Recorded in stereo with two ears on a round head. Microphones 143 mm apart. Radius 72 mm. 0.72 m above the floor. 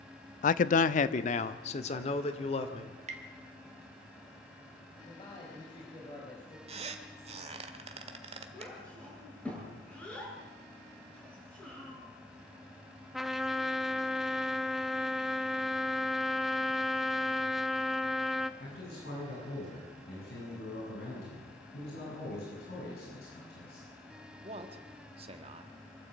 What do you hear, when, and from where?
0.4 s a man speaking: 50° left (ahead or behind), 0.6 m; by 3.0 s 40° left (ahead or behind), 2.5 m
3.1 s tapping: 45° right (ahead or behind), 2 m
5.0 s a man speaking: 30° left (ahead or behind), 4 m
6.7 s a squeak: 40° right (ahead or behind), 1.6 m
8.5 s a child speaking: 10° left (ahead or behind), 8.5 m
13.1 s a trumpet: centre (ahead or behind), 0.8 m
18.6 s a man speaking: 70° left (ahead or behind), 8 m
24.4 s a man speaking: 40° right (ahead or behind), 1.6 m